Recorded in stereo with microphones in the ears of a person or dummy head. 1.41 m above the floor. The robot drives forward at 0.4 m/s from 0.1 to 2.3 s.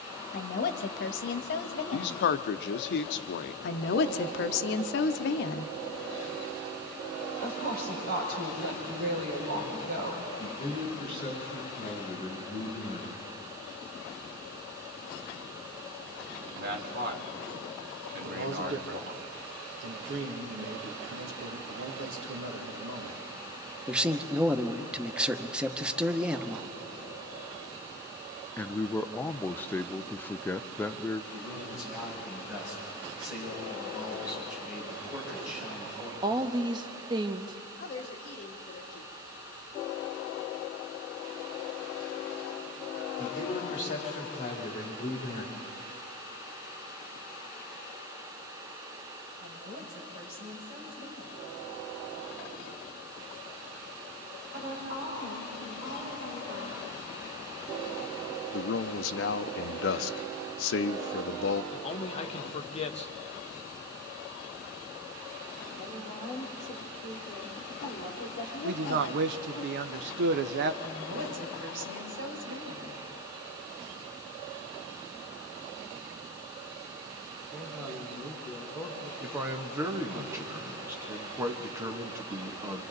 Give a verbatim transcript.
I know it said Percy and so's Use Van. cartridges, he explained. I know it said Percy and so's Van. Of course, he thought to have meant really long ago. The eighty percent trick candidate moving in. Nat five. When I was a different. In a dream, you may be transported from one place to another at the moment. There seemed no other way to make certain except to stir the animal. And we were almost able to forget that we're... We wrote in the sky from the best, sail over bulbs which made the portrait shine forth. All these things. Others are eating for their keep. The eighty percent trick candidate moving in. I know it's a Percy and so's Van. Above all things, all the room was now in dusk, save for the bulb. If only I can forget. We do not wish to be understood as that. I know it's a Percy and so's Van. If I am very much in earnest and quite determined to be of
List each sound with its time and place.
0.3 s a woman speaking: 60° left (ahead or behind), 1.5 m; by 2.2 s 80° left, 1.3 m
1.9 s a man speaking: 60° left (ahead or behind), 0.8 m; by 3.5 s 65° left (ahead or behind), 0.8 m
3.6 s a woman speaking: 70° left (ahead or behind), 0.8 m
7.4 s a woman speaking: 55° right (ahead or behind), 4.5 m
10.4 s a man speaking: 40° left (ahead or behind), 8.5 m
16.5 s a man speaking: 75° right (ahead or behind), 2.5 m
18.1 s a man speaking: 70° right (ahead or behind), 2 m
23.9 s a man speaking: 5° right (ahead or behind), 0.8 m
28.6 s a man speaking: 10° left (ahead or behind), 0.5 m
31.3 s a man speaking: 5° right (ahead or behind), 7 m
36.2 s a woman speaking: 25° right (ahead or behind), 1.0 m
37.8 s a woman speaking: 45° left (ahead or behind), 2 m
43.2 s a man speaking: 40° left (ahead or behind), 4 m
49.4 s a woman speaking: 45° right (ahead or behind), 7 m
54.5 s a woman speaking: 50° right (ahead or behind), 6.5 m
58.5 s a man speaking: 70° left (ahead or behind), 0.8 m
61.7 s a man speaking: 35° left (ahead or behind), 1.0 m
65.8 s a woman speaking: 50° left (ahead or behind), 4.5 m
68.6 s a man speaking: 60° right (ahead or behind), 0.6 m
70.8 s a woman speaking: 80° right, 3 m
77.5 s a man speaking: centre (ahead or behind), 1.9 m
79.2 s a man speaking: 20° right (ahead or behind), 1.1 m